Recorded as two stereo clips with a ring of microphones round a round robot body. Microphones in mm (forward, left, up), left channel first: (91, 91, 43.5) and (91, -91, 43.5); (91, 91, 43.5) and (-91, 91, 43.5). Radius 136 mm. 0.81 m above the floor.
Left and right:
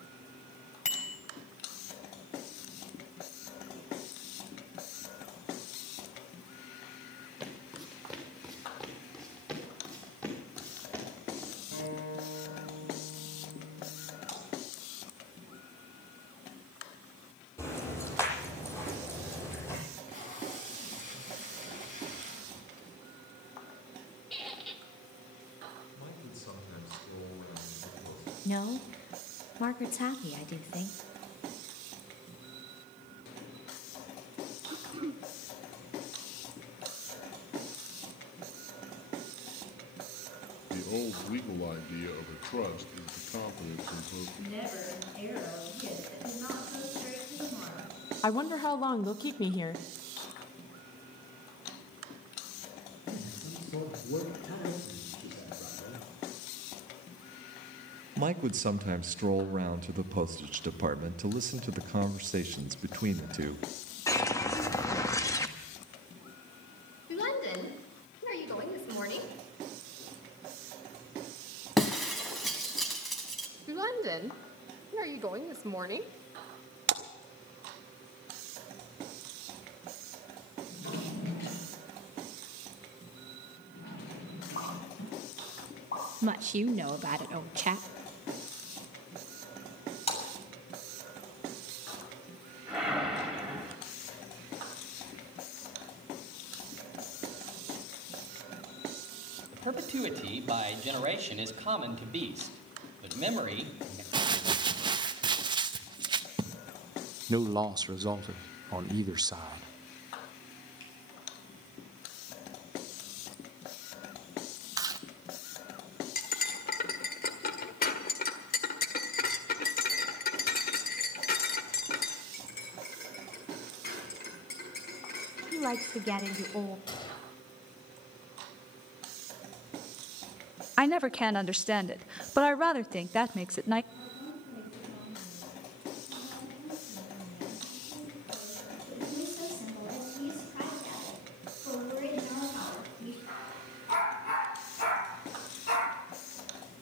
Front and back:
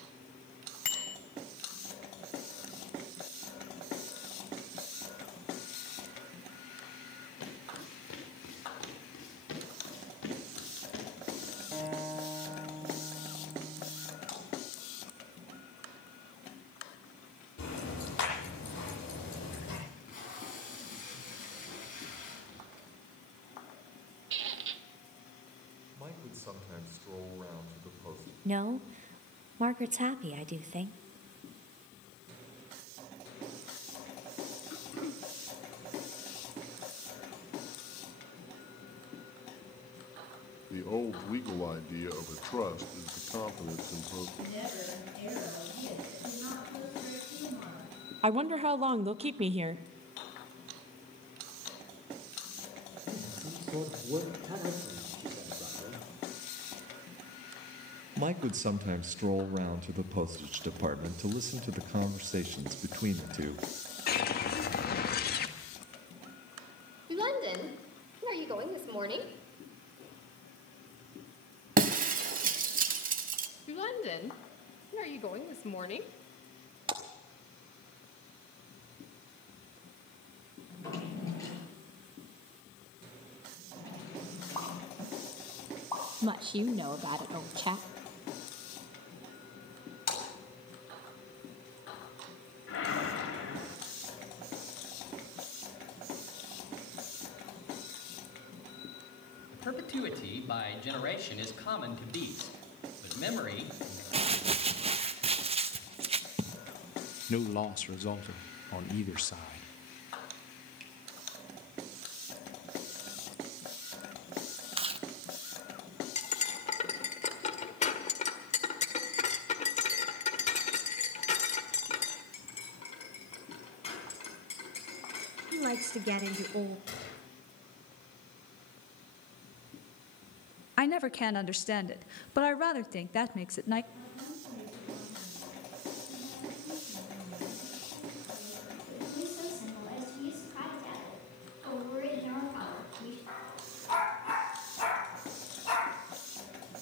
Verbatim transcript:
No, Margaret's happy, I do think. The old legal idea of a trust is the confidence in both. Never an arrow hit that did not go straight to the mark. I wonder how long they'll keep me here. Mike would sometimes stroll around to the postage department to listen to the conversations between the two. London, where are you going this morning? London, where are you going this morning? Much you know about it, old chap. Perpetuity by generation is common to beasts, but memory... No loss resulted on either side. He likes to get into old... I never can understand it, but I rather think that makes it nice.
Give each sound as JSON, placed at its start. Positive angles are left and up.
{"t": 0.8, "sound": "a bicycle bell", "azimuth_deg": 40, "distance_m": 3.5}
{"t": 7.4, "sound": "footsteps", "azimuth_deg": -5, "distance_m": 4.5}
{"t": 11.7, "sound": "a guitar", "azimuth_deg": 95, "distance_m": 6.0}
{"t": 14.3, "sound": "a splash", "azimuth_deg": 40, "distance_m": 6.0}
{"t": 17.6, "sound": "ticking", "azimuth_deg": 15, "distance_m": 10.0}
{"t": 19.9, "sound": "tape being pulled", "azimuth_deg": 45, "distance_m": 6.0}
{"t": 24.3, "sound": "a squeak", "azimuth_deg": 180, "distance_m": 0.5}
{"t": 25.9, "sound": "a man speaking", "azimuth_deg": 105, "distance_m": 3.0}
{"t": 28.4, "sound": "a woman speaking", "azimuth_deg": 135, "distance_m": 0.8}
{"t": 34.7, "sound": "throat clearing", "azimuth_deg": -30, "distance_m": 1.2}
{"t": 40.7, "sound": "a man speaking", "azimuth_deg": 70, "distance_m": 1.2}
{"t": 44.4, "sound": "a woman speaking", "azimuth_deg": 5, "distance_m": 8.0}
{"t": 48.2, "sound": "a woman speaking", "azimuth_deg": 145, "distance_m": 0.7}
{"t": 53.1, "sound": "a man speaking", "azimuth_deg": 115, "distance_m": 2.5}
{"t": 58.2, "sound": "a man speaking", "azimuth_deg": -135, "distance_m": 0.7}
{"t": 64.1, "sound": "a whoosh", "azimuth_deg": 20, "distance_m": 1.6}
{"t": 67.1, "sound": "a woman speaking", "azimuth_deg": 115, "distance_m": 3.0}
{"t": 71.8, "sound": "breaking glass", "azimuth_deg": 180, "distance_m": 0.8}
{"t": 73.7, "sound": "a woman speaking", "azimuth_deg": -30, "distance_m": 1.2}
{"t": 76.9, "sound": "a splash", "azimuth_deg": -110, "distance_m": 0.9}
{"t": 80.7, "sound": "a drawer", "azimuth_deg": 75, "distance_m": 8.5}
{"t": 84.5, "sound": "a pop", "azimuth_deg": 70, "distance_m": 7.5}
{"t": 86.2, "sound": "a woman speaking", "azimuth_deg": -125, "distance_m": 0.7}
{"t": 90.1, "sound": "a splash", "azimuth_deg": 35, "distance_m": 6.5}
{"t": 92.7, "sound": "a whoosh", "azimuth_deg": -5, "distance_m": 3.5}
{"t": 99.5, "sound": "a man speaking", "azimuth_deg": -40, "distance_m": 2.0}
{"t": 104.1, "sound": "crumpling", "azimuth_deg": -145, "distance_m": 0.6}
{"t": 107.3, "sound": "a man speaking", "azimuth_deg": -25, "distance_m": 0.6}
{"t": 110.8, "sound": "a finger snap", "azimuth_deg": 90, "distance_m": 6.5}
{"t": 114.8, "sound": "chewing", "azimuth_deg": -150, "distance_m": 0.6}
{"t": 116.2, "sound": "cutlery clinking", "azimuth_deg": 50, "distance_m": 1.8}
{"t": 122.3, "sound": "cutlery clinking", "azimuth_deg": 55, "distance_m": 5.0}
{"t": 125.5, "sound": "a woman speaking", "azimuth_deg": -170, "distance_m": 0.7}
{"t": 126.9, "sound": "a gunshot", "azimuth_deg": 25, "distance_m": 2.0}
{"t": 130.8, "sound": "a woman speaking", "azimuth_deg": -5, "distance_m": 0.5}
{"t": 133.9, "sound": "a woman speaking", "azimuth_deg": 40, "distance_m": 7.0}
{"t": 138.9, "sound": "a woman speaking", "azimuth_deg": 50, "distance_m": 6.5}
{"t": 143.3, "sound": "a dog barking", "azimuth_deg": 55, "distance_m": 9.0}